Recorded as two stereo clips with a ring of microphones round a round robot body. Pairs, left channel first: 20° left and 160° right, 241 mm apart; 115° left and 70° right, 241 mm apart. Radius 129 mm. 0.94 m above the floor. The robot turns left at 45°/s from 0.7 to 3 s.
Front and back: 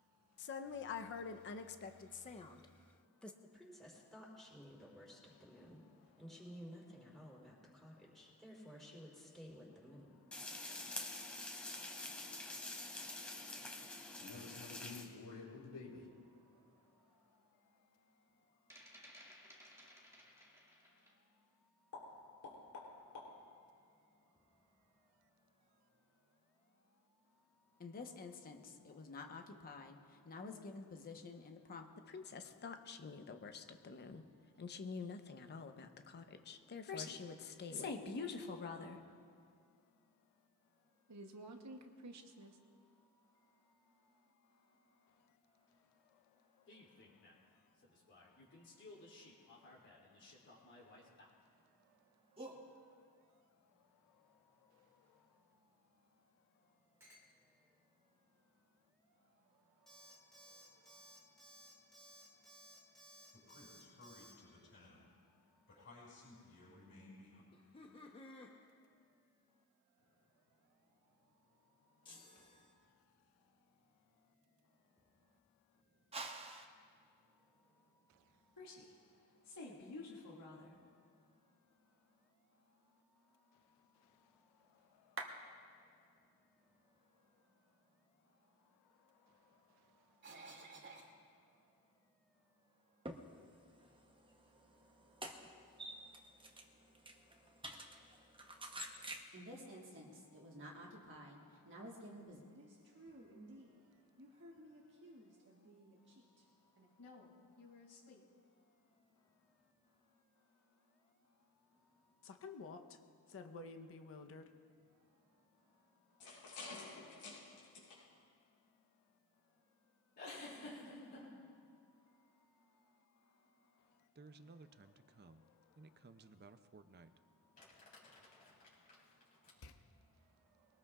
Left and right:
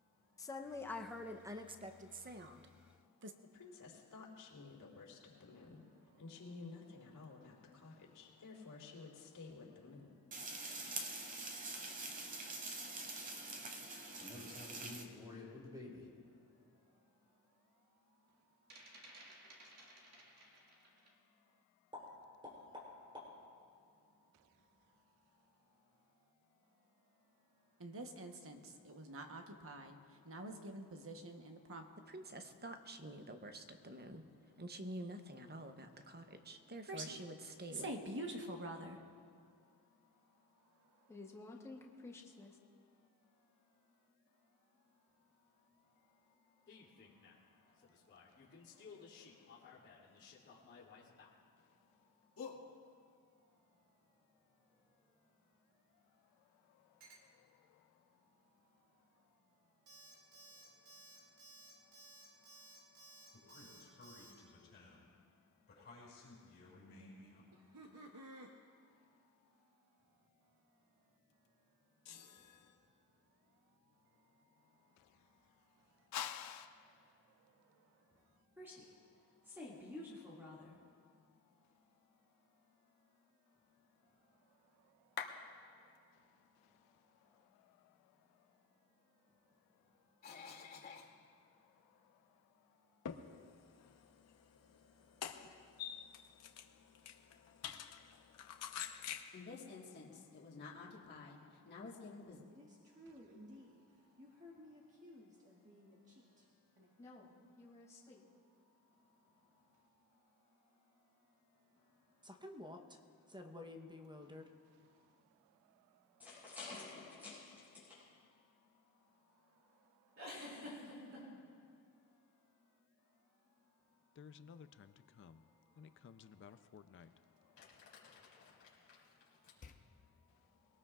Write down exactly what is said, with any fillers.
Suddenly I heard an unexpected sound. The princess thought she knew the worst of the moon, and she knew nothing at all about the cottage. Therefore, she would stay with the moon. Never had to be worried with the baby. In this instance, it was not occupied, and I was given position in the prompt. The princess thought she knew the worst of the moon, and she knew nothing at all about the cottage. Therefore, First, she would stay say with beautiful, rather. It is wanton capriciousness. Evening now, said the squire. You can steal the sheep off our bed and the shit off my wife's back. Oh! The prince hurried to the town, but Hyacinthia remained behind. Percy, say beautiful, rather. In this instance, it was not occupied, and I was given the position. It is true, indeed. You heard me accused of being a cheat. And if no, you were asleep. Sucking what? Said William, bewildered. There is another time to come, and it comes in about a fortnight.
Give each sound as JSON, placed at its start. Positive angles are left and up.
{"t": 0.4, "sound": "a woman speaking", "azimuth_deg": 40, "distance_m": 0.7}
{"t": 3.4, "sound": "a woman speaking", "azimuth_deg": 110, "distance_m": 4.0}
{"t": 10.3, "sound": "frying", "azimuth_deg": -60, "distance_m": 0.8}
{"t": 14.2, "sound": "a man speaking", "azimuth_deg": 5, "distance_m": 4.5}
{"t": 18.7, "sound": "a rattle", "azimuth_deg": -80, "distance_m": 2.0}
{"t": 21.9, "sound": "a pop", "azimuth_deg": 5, "distance_m": 3.5}
{"t": 27.8, "sound": "a woman speaking", "azimuth_deg": -35, "distance_m": 1.1}
{"t": 32.0, "sound": "a woman speaking", "azimuth_deg": -20, "distance_m": 0.9}
{"t": 36.9, "sound": "a woman speaking", "azimuth_deg": -25, "distance_m": 1.3}
{"t": 41.1, "sound": "a woman speaking", "azimuth_deg": -170, "distance_m": 1.1}
{"t": 46.7, "sound": "a man speaking", "azimuth_deg": 65, "distance_m": 3.0}
{"t": 52.4, "sound": "a shout", "azimuth_deg": 135, "distance_m": 2.0}
{"t": 57.0, "sound": "a clink", "azimuth_deg": -80, "distance_m": 2.0}
{"t": 59.9, "sound": "an alarm clock", "azimuth_deg": -65, "distance_m": 3.0}
{"t": 63.3, "sound": "a man speaking", "azimuth_deg": 60, "distance_m": 5.5}
{"t": 67.5, "sound": "laughter", "azimuth_deg": -45, "distance_m": 0.9}
{"t": 72.0, "sound": "a chime", "azimuth_deg": 95, "distance_m": 1.6}
{"t": 76.1, "sound": "a whoosh", "azimuth_deg": 135, "distance_m": 0.6}
{"t": 78.6, "sound": "a woman speaking", "azimuth_deg": 15, "distance_m": 2.0}
{"t": 85.2, "sound": "a clap", "azimuth_deg": 160, "distance_m": 1.1}
{"t": 90.2, "sound": "a cough", "azimuth_deg": 165, "distance_m": 2.0}
{"t": 93.0, "sound": "a crack", "azimuth_deg": 130, "distance_m": 0.9}
{"t": 99.3, "sound": "a woman speaking", "azimuth_deg": 160, "distance_m": 1.6}
{"t": 102.5, "sound": "a woman speaking", "azimuth_deg": -125, "distance_m": 1.5}
{"t": 107.0, "sound": "a woman speaking", "azimuth_deg": 35, "distance_m": 6.0}
{"t": 112.2, "sound": "a woman speaking", "azimuth_deg": 5, "distance_m": 0.9}
{"t": 116.2, "sound": "a rattle", "azimuth_deg": 15, "distance_m": 6.5}
{"t": 120.2, "sound": "a giggle", "azimuth_deg": -30, "distance_m": 4.5}
{"t": 124.2, "sound": "a man speaking", "azimuth_deg": 155, "distance_m": 0.5}
{"t": 127.6, "sound": "crumpling", "azimuth_deg": 80, "distance_m": 4.0}
{"t": 129.6, "sound": "a door slam", "azimuth_deg": 55, "distance_m": 0.8}